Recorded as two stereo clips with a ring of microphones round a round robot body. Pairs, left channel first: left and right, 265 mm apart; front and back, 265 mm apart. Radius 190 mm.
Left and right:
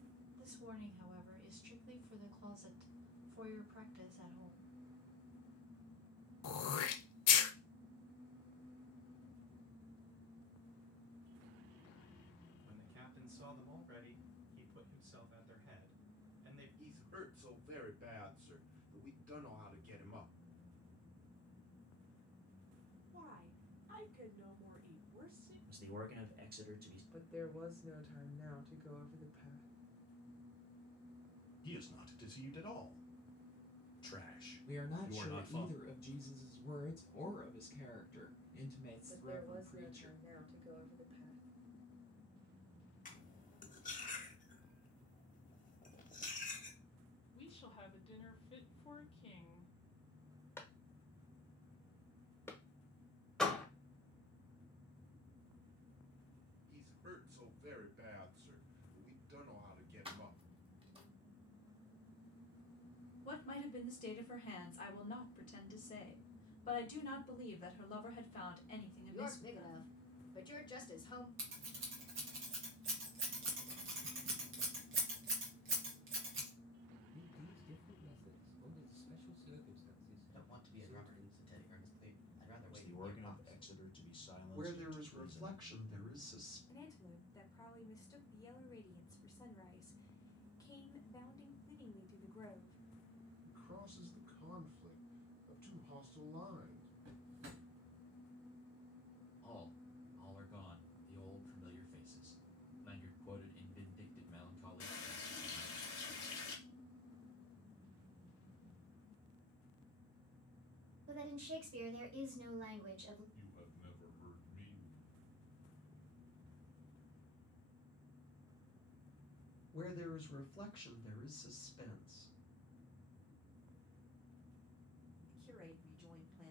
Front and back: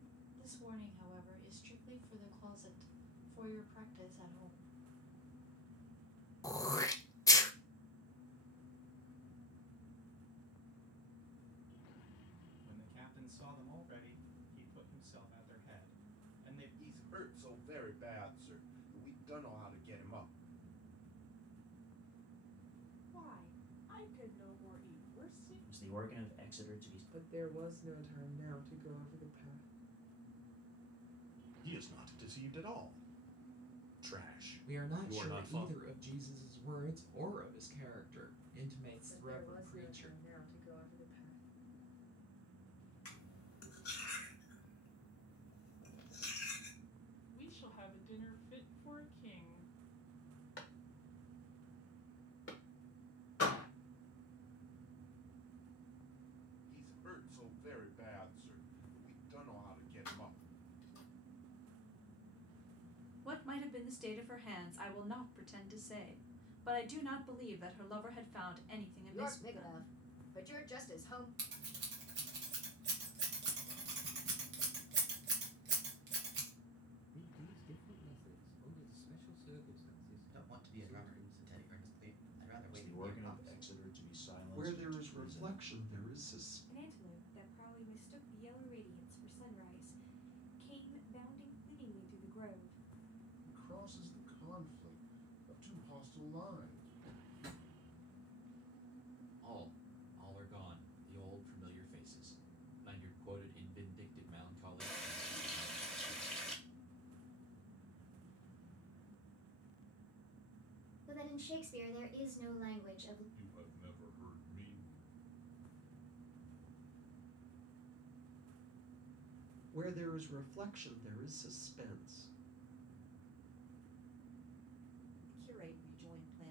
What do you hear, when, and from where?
0.4 s a woman speaking: 125° right, 1.5 m
6.4 s throat clearing: 80° left, 0.5 m
12.7 s a man speaking: 115° right, 1.6 m
16.8 s a man speaking: 115° right, 1.6 m
23.1 s a woman speaking: 75° right, 1.1 m
25.7 s a man speaking: 75° right, 1.0 m
27.1 s a woman speaking: straight behind, 0.9 m
31.6 s a man speaking: 130° left, 0.9 m
34.7 s a woman speaking: 135° left, 1.7 m
39.1 s a woman speaking: 25° right, 1.3 m
43.0 s cutlery clinking: 30° left, 1.0 m
47.3 s a woman speaking: 40° left, 1.2 m
50.6 s a clap: 10° left, 1.2 m
53.4 s a door slam: straight ahead, 1.0 m
56.7 s a man speaking: 70° right, 1.4 m
60.0 s keys jangling: 20° right, 1.1 m
63.2 s a woman speaking: 90° left, 1.2 m
69.1 s a woman speaking: 50° left, 0.9 m
71.4 s scissors: 135° right, 0.5 m
77.1 s a man speaking: 35° right, 1.8 m
80.3 s a man speaking: 150° left, 1.4 m
82.7 s a man speaking: 50° left, 1.0 m
84.5 s a man speaking: 145° right, 1.6 m
86.7 s a woman speaking: 30° left, 0.9 m
93.5 s a man speaking: 125° right, 1.7 m
97.0 s a drawer: 120° right, 0.9 m
99.4 s a man speaking: 160° left, 1.0 m
104.8 s a running tap: 85° left, 1.1 m
111.1 s a woman speaking: 100° right, 1.1 m
113.3 s a man speaking: 110° left, 1.6 m
119.7 s a man speaking: 145° left, 1.0 m
125.3 s a woman speaking: 175° right, 1.0 m